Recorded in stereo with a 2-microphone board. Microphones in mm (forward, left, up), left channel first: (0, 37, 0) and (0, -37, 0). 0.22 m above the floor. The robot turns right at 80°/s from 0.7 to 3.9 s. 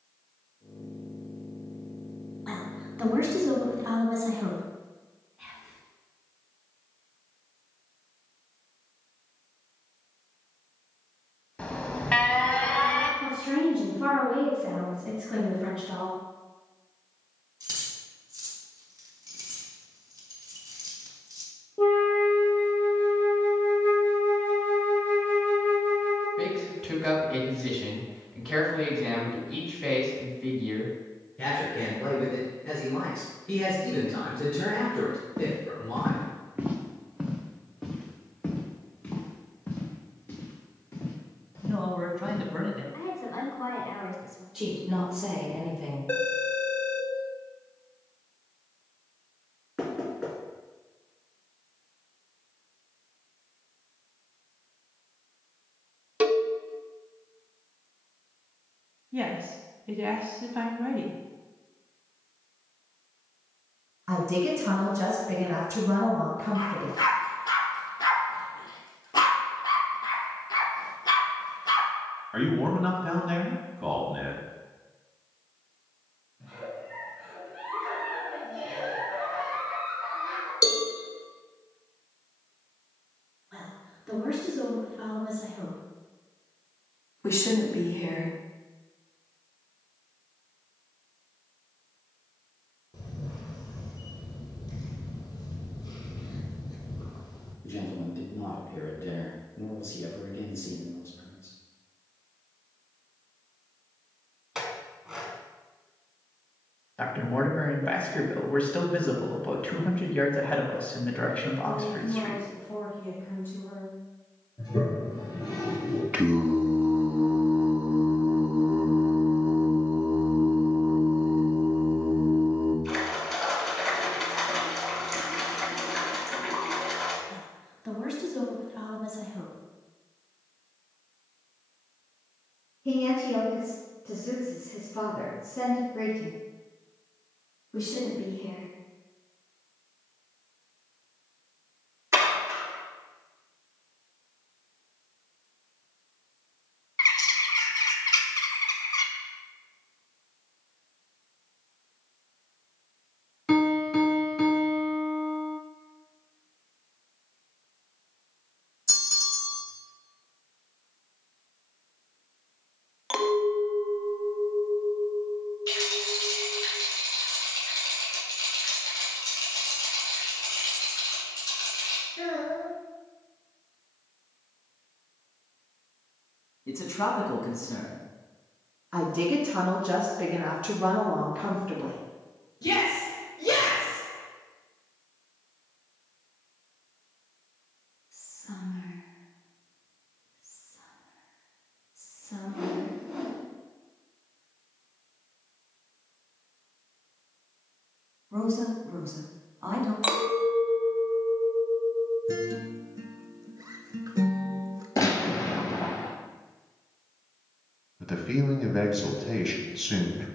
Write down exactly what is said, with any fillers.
Well, the worst is over with all of us, I hope. How strange and far away it sounds, exclaimed the French doll. Fix took up a position and carefully examined each face and figure. Catcher can't play with it as he likes. He has even time to turn after it, if for a while. No, we're trying to burn it down. I had some unquiet hours this morning. She did not say anything. Yes, it asks if I'm ready. I'll dig a tunnel just big enough to run along comfortably. Are you warm enough down there? Called Ned. Well, the worst is over with all of us, I hope. We shouldn't be here. The gentleman did not appear at dinner, nor was he ever again seen in those parts. Doctor Mortimer and Baskerville were still visible about two hundred yards ahead of us in the direction of Oxford Street. Only a few hours before he had come to her. Well, the worst is over with all of us, I hope. King Antiochus to Zeuxis his father send greeting. We shouldn't be here. It's a tropical concern. I dig a tunnel just big enough to run along comfortably. Yes! Yes! Summer. Summer. Summer. Rosa, Rosa, I don't... But the feeling of exultation soon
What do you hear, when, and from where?
2.5 s a woman speaking: 170° left, 1.5 m; by 4.6 s 75° right, 1.5 m
5.4 s whispering: 10° right (ahead or behind), 1.6 m
11.6 s an alarm: 15° left (ahead or behind), 0.8 m
13.2 s a woman speaking: 5° right (ahead or behind), 2.5 m
17.6 s keys jangling: 55° right (ahead or behind), 1.5 m
21.8 s a flute: 25° left (ahead or behind), 1.0 m
26.4 s a man speaking: 5° right (ahead or behind), 1.8 m
31.4 s a man speaking: 20° left (ahead or behind), 3 m
35.4 s footsteps: 55° right (ahead or behind), 1.3 m; by 42.5 s 35° left (ahead or behind), 4 m
41.6 s a man speaking: 5° right (ahead or behind), 1.8 m
42.9 s a woman speaking: 45° left (ahead or behind), 1.5 m
44.5 s a woman speaking: 5° right (ahead or behind), 3 m
46.1 s a phone ringing: 30° left (ahead or behind), 0.7 m
49.8 s knocking: 5° left (ahead or behind), 2.5 m
56.2 s a cowbell: 20° right (ahead or behind), 0.5 m
59.1 s a woman speaking: 30° right (ahead or behind), 1.2 m
64.1 s a woman speaking: 40° right (ahead or behind), 3 m
66.5 s a dog barking: 80° left, 1.4 m
72.3 s a man speaking: 15° right (ahead or behind), 1.2 m
76.4 s a giggle: centre (ahead or behind), 2 m
80.6 s a cowbell: 60° left (ahead or behind), 1.3 m
83.5 s a woman speaking: centre (ahead or behind), 2.5 m
87.2 s a woman speaking: 40° left (ahead or behind), 1.5 m
92.9 s a camera shutter: 75° left (ahead or behind), 1.4 m
97.6 s a man speaking: 40° left (ahead or behind), 2.5 m
104.5 s a clink: 5° right (ahead or behind), 1.4 m
107.0 s a man speaking: 20° left (ahead or behind), 1.2 m
111.7 s a woman speaking: 30° left (ahead or behind), 1.8 m
114.6 s a toilet flushing: 65° left (ahead or behind), 2 m
116.1 s singing: 25° right (ahead or behind), 0.8 m
122.8 s a splash: centre (ahead or behind), 1.2 m
127.3 s a woman speaking: 5° right (ahead or behind), 1.6 m
132.8 s a woman speaking: 30° left (ahead or behind), 2 m
137.7 s a woman speaking: 55° left (ahead or behind), 2 m
142.1 s dishes clattering: 40° right (ahead or behind), 2.5 m
147.0 s a bird: 65° left (ahead or behind), 0.5 m
153.5 s a piano: 5° left (ahead or behind), 1.1 m
158.9 s a bell: 50° left (ahead or behind), 0.8 m
163.1 s a clink: 10° right (ahead or behind), 0.5 m
165.7 s a rattle: 60° left (ahead or behind), 2.5 m
172.2 s a child speaking: 65° left (ahead or behind), 2.5 m
176.7 s a man speaking: 45° left (ahead or behind), 1.6 m
178.9 s a woman speaking: 20° right (ahead or behind), 2 m
182.6 s a shout: 65° left (ahead or behind), 2.5 m
188.1 s whispering: 45° left (ahead or behind), 2.0 m
192.5 s a whoosh: 5° right (ahead or behind), 1.4 m
198.3 s a woman speaking: 35° right (ahead or behind), 1.7 m
200.0 s a clink: 15° right (ahead or behind), 0.7 m
202.3 s a guitar: 55° right (ahead or behind), 0.6 m
205.0 s a gunshot: 55° left (ahead or behind), 1.5 m
208.0 s a man speaking: 5° right (ahead or behind), 1.0 m